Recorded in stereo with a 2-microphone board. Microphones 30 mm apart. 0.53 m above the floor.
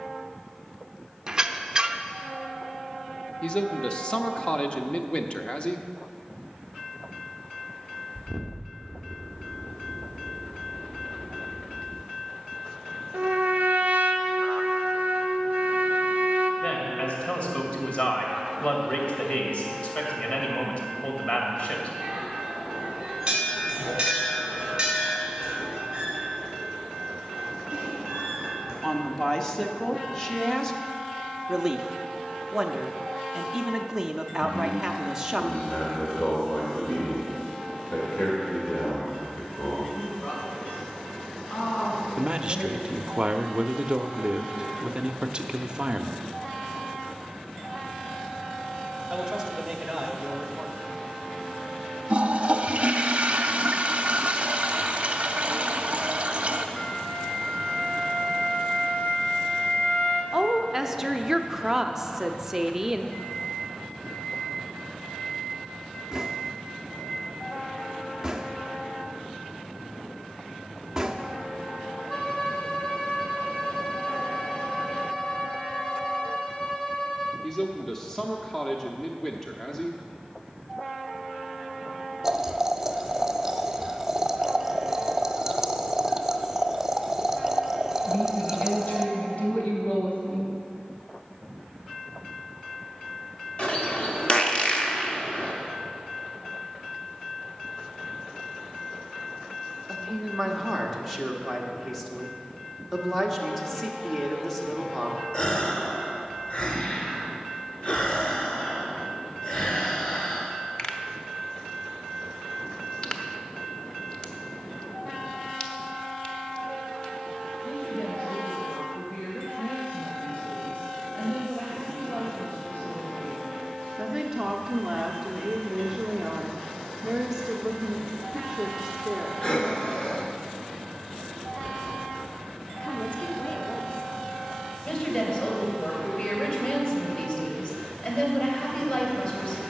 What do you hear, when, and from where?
1.3 s a squeak: 25° right (ahead or behind), 0.5 m
3.4 s a man speaking: 35° left (ahead or behind), 0.8 m
8.2 s an explosion: 20° right (ahead or behind), 1.1 m
13.1 s a trumpet: 55° right (ahead or behind), 0.9 m
16.6 s a man speaking: 45° left (ahead or behind), 2 m
22.0 s a bell: 25° right (ahead or behind), 4 m
28.8 s a woman speaking: 20° left (ahead or behind), 1.0 m
31.5 s a man speaking: 10° right (ahead or behind), 0.6 m
34.4 s a man speaking: 60° left (ahead or behind), 2 m
39.9 s a woman speaking: 75° left (ahead or behind), 4.5 m
42.2 s a man speaking: 30° right (ahead or behind), 0.7 m
49.1 s a man speaking: 10° right (ahead or behind), 1.5 m
52.1 s a toilet flushing: 40° right (ahead or behind), 0.8 m
56.8 s a flute: 55° left (ahead or behind), 2 m
60.3 s a woman speaking: 15° right (ahead or behind), 0.7 m
63.1 s a microwave: 80° left, 5.5 m
66.1 s knocking: 20° right (ahead or behind), 0.6 m
72.1 s a violin: 35° left (ahead or behind), 1.9 m
77.4 s a man speaking: 15° left (ahead or behind), 0.8 m
82.2 s boiling: 15° right (ahead or behind), 0.8 m
88.1 s a woman speaking: 50° left (ahead or behind), 3 m
93.6 s a bird: 40° left (ahead or behind), 1.5 m
99.9 s a man speaking: 5° left (ahead or behind), 1.4 m
105.3 s a gasp: 40° left (ahead or behind), 2 m
110.8 s a pop: 30° left (ahead or behind), 0.9 m
117.6 s a woman speaking: 45° left (ahead or behind), 1.9 m
124.0 s a woman speaking: 15° right (ahead or behind), 1.0 m
129.4 s breathing: 30° left (ahead or behind), 1.2 m
132.8 s a woman speaking: 40° left (ahead or behind), 1.5 m
134.8 s a woman speaking: 40° left (ahead or behind), 3 m